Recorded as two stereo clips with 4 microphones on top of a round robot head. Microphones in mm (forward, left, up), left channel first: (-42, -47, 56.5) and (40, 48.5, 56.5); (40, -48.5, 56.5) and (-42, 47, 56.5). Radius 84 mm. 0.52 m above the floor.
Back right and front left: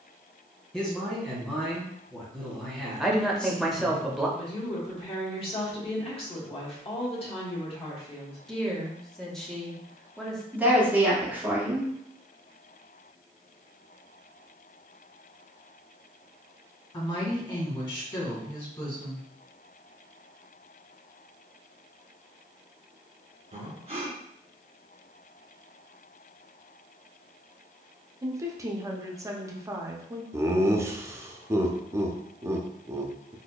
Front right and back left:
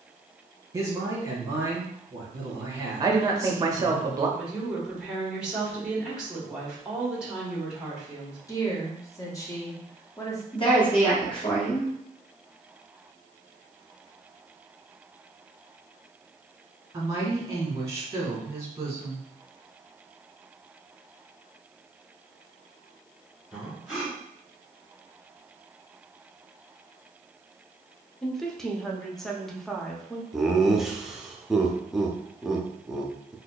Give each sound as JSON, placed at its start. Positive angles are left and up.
{"t": 0.7, "sound": "a man speaking", "azimuth_deg": 160, "distance_m": 1.3}
{"t": 3.0, "sound": "a man speaking", "azimuth_deg": 135, "distance_m": 0.7}
{"t": 4.4, "sound": "a woman speaking", "azimuth_deg": -145, "distance_m": 1.2}
{"t": 8.5, "sound": "a woman speaking", "azimuth_deg": -50, "distance_m": 1.0}
{"t": 10.5, "sound": "a woman speaking", "azimuth_deg": -25, "distance_m": 1.5}
{"t": 16.9, "sound": "a woman speaking", "azimuth_deg": -170, "distance_m": 1.9}
{"t": 23.5, "sound": "breathing", "azimuth_deg": 40, "distance_m": 1.7}
{"t": 28.2, "sound": "a woman speaking", "azimuth_deg": 30, "distance_m": 0.7}
{"t": 30.3, "sound": "laughter", "azimuth_deg": 45, "distance_m": 0.6}